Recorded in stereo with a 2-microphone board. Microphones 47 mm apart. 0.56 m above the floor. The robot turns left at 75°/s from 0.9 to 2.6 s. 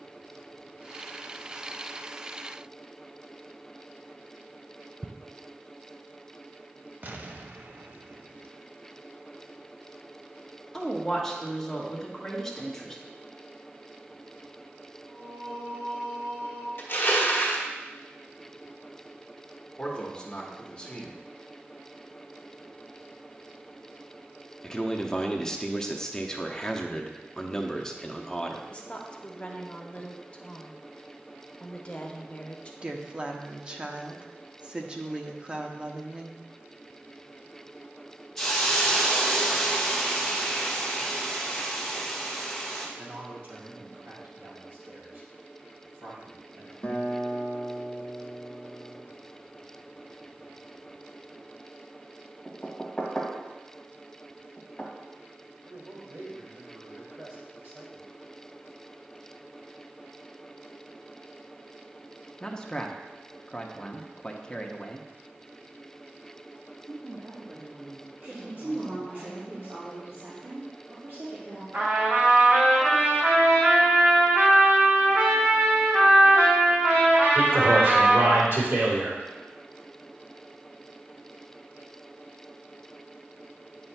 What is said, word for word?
I will watch the result with the greatest interest. Porthos knocked with his heel. I could only divine and distinguish that snakes were hazarded on numbers and on odd. His thoughts were running on little Tom, on the dead and buried. Dear flattering child, said Julia Cloud lovingly. Then Otto turned and crept down the stairs, frightened and Not a scrap, cried Gwen, quite carried away. Keep the horse and ride to failure.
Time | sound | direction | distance
5.0 | ticking | 45° right (ahead or behind) | 1.2 m
7.0 | an explosion | 45° right (ahead or behind) | 0.6 m
10.7 | a woman speaking | 5° left (ahead or behind) | 1.2 m
15.1 | singing | 35° right (ahead or behind) | 3 m
16.8 | crushing | 50° left (ahead or behind) | 1.2 m
19.8 | a man speaking | 20° left (ahead or behind) | 1.0 m
24.6 | a man speaking | 15° left (ahead or behind) | 0.6 m
28.7 | a woman speaking | 25° left (ahead or behind) | 0.8 m
32.8 | a woman speaking | 25° right (ahead or behind) | 0.6 m
38.4 | a hiss | centre (ahead or behind) | 1.4 m
43.0 | a man speaking | 55° right (ahead or behind) | 2.5 m
46.8 | a guitar | 35° left (ahead or behind) | 1.1 m
52.5 | knocking | 20° left (ahead or behind) | 1.9 m
55.6 | a man speaking | 60° right (ahead or behind) | 2 m
62.4 | a man speaking | 15° left (ahead or behind) | 0.6 m
66.9 | a woman speaking | 40° right (ahead or behind) | 0.9 m
68.2 | a woman speaking | 60° right (ahead or behind) | 2 m
71.7 | a trumpet | 70° right (ahead or behind) | 3 m
77.3 | a man speaking | 65° right (ahead or behind) | 3 m